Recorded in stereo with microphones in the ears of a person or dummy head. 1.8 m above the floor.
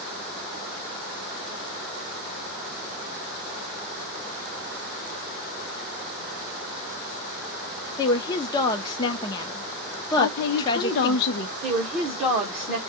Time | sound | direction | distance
8.0 | a woman speaking | 25° left (ahead or behind) | 0.7 m
10.2 | a woman speaking | 55° left (ahead or behind) | 0.6 m
11.6 | a woman speaking | 10° right (ahead or behind) | 0.9 m